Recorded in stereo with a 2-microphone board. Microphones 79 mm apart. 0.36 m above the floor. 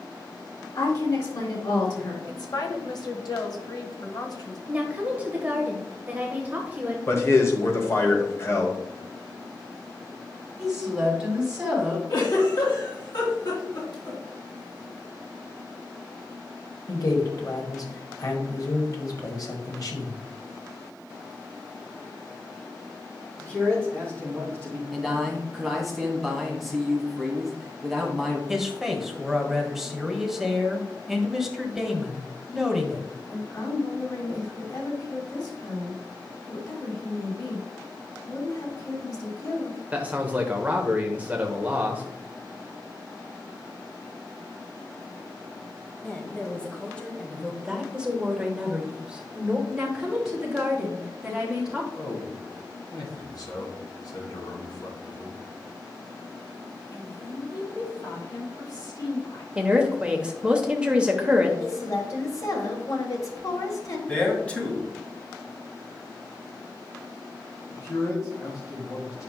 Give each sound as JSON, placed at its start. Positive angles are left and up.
{"t": 0.8, "sound": "a woman speaking", "side_deg": 60, "distance_m": 3.5}
{"t": 2.3, "sound": "a woman speaking", "side_deg": 60, "distance_m": 1.6}
{"t": 4.7, "sound": "a woman speaking", "side_deg": -20, "distance_m": 1.2}
{"t": 7.1, "sound": "a man speaking", "side_deg": 35, "distance_m": 1.7}
{"t": 10.6, "sound": "a woman speaking", "side_deg": -5, "distance_m": 3.5}
{"t": 12.1, "sound": "a giggle", "side_deg": 65, "distance_m": 3.0}
{"t": 16.9, "sound": "a man speaking", "side_deg": 55, "distance_m": 1.8}
{"t": 23.4, "sound": "a man speaking", "side_deg": 20, "distance_m": 3.0}
{"t": 24.9, "sound": "a man speaking", "side_deg": 0, "distance_m": 2.0}
{"t": 28.5, "sound": "a man speaking", "side_deg": -5, "distance_m": 1.4}
{"t": 33.3, "sound": "a woman speaking", "side_deg": 55, "distance_m": 3.0}
{"t": 39.9, "sound": "a man speaking", "side_deg": -20, "distance_m": 0.9}
{"t": 46.0, "sound": "a woman speaking", "side_deg": 15, "distance_m": 1.7}
{"t": 47.6, "sound": "a woman speaking", "side_deg": -10, "distance_m": 1.4}
{"t": 49.7, "sound": "a woman speaking", "side_deg": -5, "distance_m": 3.5}
{"t": 52.0, "sound": "a man speaking", "side_deg": 60, "distance_m": 2.5}
{"t": 56.9, "sound": "a woman speaking", "side_deg": 55, "distance_m": 3.5}
{"t": 59.5, "sound": "a woman speaking", "side_deg": -10, "distance_m": 0.9}
{"t": 61.6, "sound": "a woman speaking", "side_deg": 50, "distance_m": 1.8}
{"t": 64.1, "sound": "a man speaking", "side_deg": 15, "distance_m": 2.5}
{"t": 67.7, "sound": "a man speaking", "side_deg": 50, "distance_m": 3.0}